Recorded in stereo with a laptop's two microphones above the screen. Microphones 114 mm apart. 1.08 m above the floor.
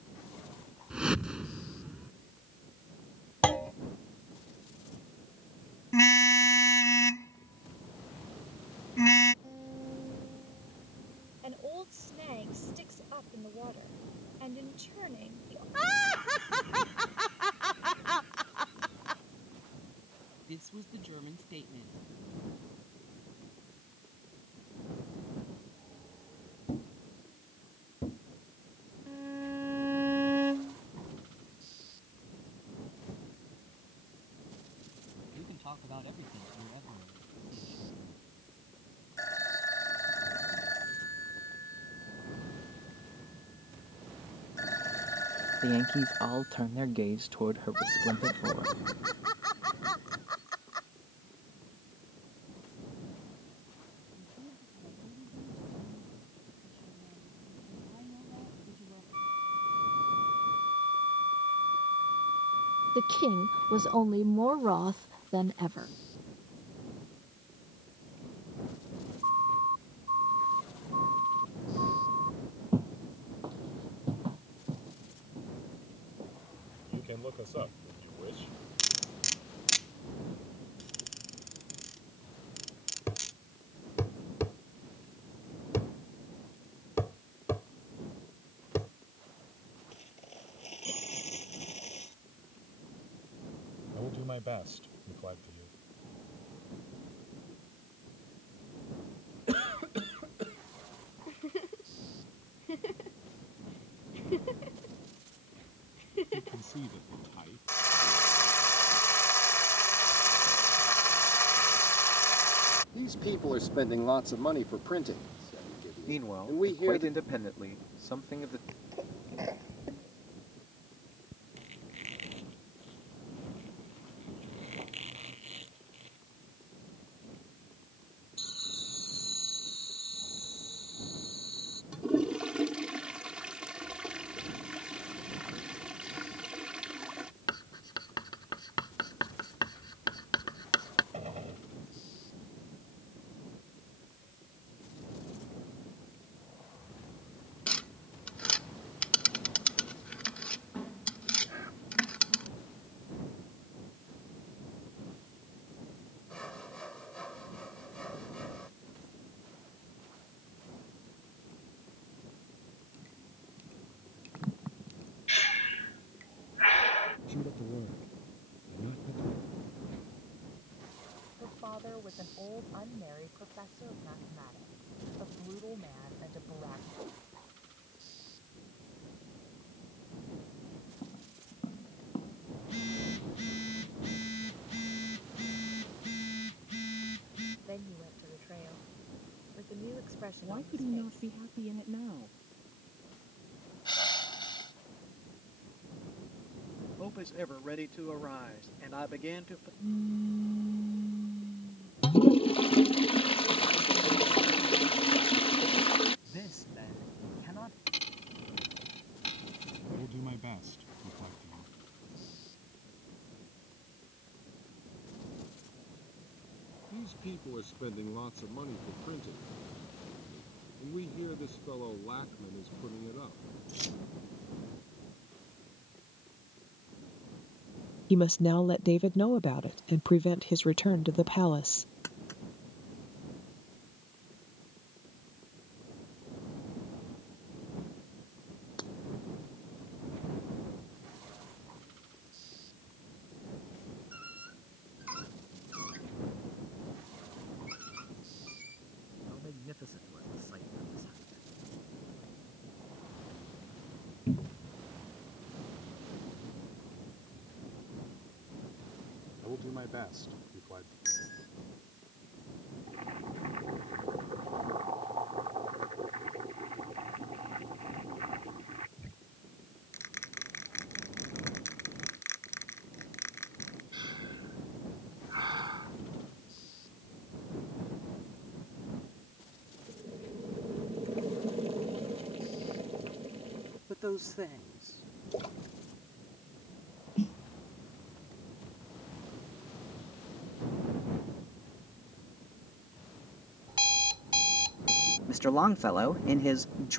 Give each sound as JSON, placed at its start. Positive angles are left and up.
{"t": 0.9, "sound": "a whoosh", "side_deg": -10}
{"t": 3.4, "sound": "a clunk", "side_deg": 10}
{"t": 5.9, "sound": "a car horn", "side_deg": 25}
{"t": 9.4, "sound": "a guitar", "side_deg": -25}
{"t": 11.4, "sound": "a woman speaking", "side_deg": -70}
{"t": 15.7, "sound": "laughter", "side_deg": 5}
{"t": 20.5, "sound": "a woman speaking", "side_deg": -65}
{"t": 26.7, "sound": "a thud", "side_deg": 70}
{"t": 29.1, "sound": "a violin", "side_deg": -20}
{"t": 35.4, "sound": "a man speaking", "side_deg": -60}
{"t": 39.2, "sound": "a phone ringing", "side_deg": 30}
{"t": 45.6, "sound": "a man speaking", "side_deg": -50}
{"t": 47.7, "sound": "laughter", "side_deg": 35}
{"t": 54.1, "sound": "a woman speaking", "side_deg": -60}
{"t": 59.1, "sound": "a flute", "side_deg": -50}
{"t": 63.0, "sound": "a woman speaking", "side_deg": -40}
{"t": 69.2, "sound": "a siren", "side_deg": -80}
{"t": 72.7, "sound": "footsteps", "side_deg": -25}
{"t": 76.9, "sound": "a man speaking", "side_deg": -65}
{"t": 78.8, "sound": "cutlery clinking", "side_deg": 5}
{"t": 83.1, "sound": "a thud", "side_deg": 25}
{"t": 89.9, "sound": "a dropped coin", "side_deg": 75}
{"t": 94.0, "sound": "a man speaking", "side_deg": -65}
{"t": 99.5, "sound": "a cough", "side_deg": -60}
{"t": 101.3, "sound": "a giggle", "side_deg": 75}
{"t": 106.3, "sound": "a man speaking", "side_deg": 75}
{"t": 107.7, "sound": "a drill", "side_deg": 20}
{"t": 112.9, "sound": "a man speaking", "side_deg": 45}
{"t": 116.1, "sound": "a man speaking", "side_deg": 30}
{"t": 118.7, "sound": "a sneeze", "side_deg": -30}
{"t": 121.6, "sound": "a squeak", "side_deg": -75}
{"t": 128.4, "sound": "laughter", "side_deg": 60}
{"t": 131.9, "sound": "a toilet flushing", "side_deg": -10}
{"t": 137.5, "sound": "writing", "side_deg": 40}
{"t": 141.1, "sound": "a gunshot", "side_deg": -85}
{"t": 147.7, "sound": "tapping", "side_deg": 10}
{"t": 151.5, "sound": "whispering", "side_deg": -30}
{"t": 156.3, "sound": "sawing", "side_deg": 10}
{"t": 162.9, "sound": "dripping", "side_deg": -15}
{"t": 165.3, "sound": "breathing", "side_deg": 70}
{"t": 167.3, "sound": "a man speaking", "side_deg": 65}
{"t": 171.4, "sound": "a woman speaking", "side_deg": -35}
{"t": 176.9, "sound": "a whoosh", "side_deg": -45}
{"t": 181.0, "sound": "footsteps", "side_deg": 60}
{"t": 182.6, "sound": "a phone buzzing", "side_deg": 70}
{"t": 187.7, "sound": "a woman speaking", "side_deg": -25}
{"t": 190.4, "sound": "a woman speaking", "side_deg": -60}
{"t": 193.8, "sound": "crushing", "side_deg": 40}
{"t": 197.0, "sound": "a man speaking", "side_deg": 10}
{"t": 199.8, "sound": "a pop", "side_deg": -5}
{"t": 202.0, "sound": "a toilet flushing", "side_deg": 55}
{"t": 206.3, "sound": "a man speaking", "side_deg": 25}
{"t": 207.9, "sound": "a dropped coin", "side_deg": 75}
{"t": 209.9, "sound": "a man speaking", "side_deg": -85}
{"t": 216.9, "sound": "a man speaking", "side_deg": 65}
{"t": 223.7, "sound": "keys jangling", "side_deg": -80}
{"t": 228.1, "sound": "a woman speaking", "side_deg": 55}
{"t": 232.0, "sound": "crumpling", "side_deg": 25}
{"t": 238.8, "sound": "breaking glass", "side_deg": 45}
{"t": 244.1, "sound": "a squeak", "side_deg": -15}
{"t": 249.3, "sound": "a man speaking", "side_deg": -20}
{"t": 254.3, "sound": "a cupboard door", "side_deg": 60}
{"t": 259.4, "sound": "a man speaking", "side_deg": -40}
{"t": 261.1, "sound": "a bell", "side_deg": 35}
{"t": 262.9, "sound": "boiling", "side_deg": -75}
{"t": 269.0, "sound": "ticking", "side_deg": 20}
{"t": 273.9, "sound": "breathing", "side_deg": -40}
{"t": 279.9, "sound": "boiling", "side_deg": -60}
{"t": 283.9, "sound": "a woman speaking", "side_deg": -25}
{"t": 285.3, "sound": "a splash", "side_deg": 60}
{"t": 287.2, "sound": "a snare drum", "side_deg": 80}
{"t": 293.7, "sound": "an alarm clock", "side_deg": -40}
{"t": 295.3, "sound": "a man speaking", "side_deg": 25}